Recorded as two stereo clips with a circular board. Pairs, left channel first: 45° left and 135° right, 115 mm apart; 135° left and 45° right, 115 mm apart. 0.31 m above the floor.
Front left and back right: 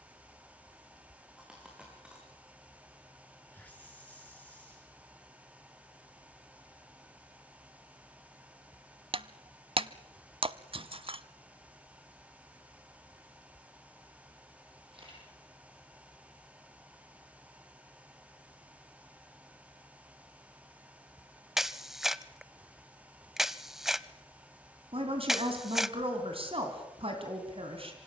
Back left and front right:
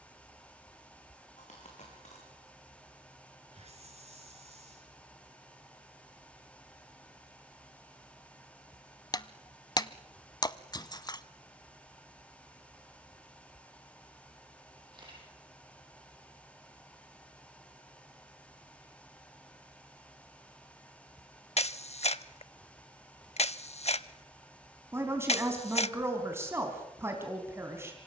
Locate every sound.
1.4 s a dropped coin: 145° left, 6 m
3.5 s a hiss: 30° right, 4 m
9.1 s breaking glass: 170° right, 0.5 m
14.9 s a camera shutter: 95° right, 7 m
21.6 s a camera shutter: 140° left, 0.5 m
24.9 s a woman speaking: 110° right, 3 m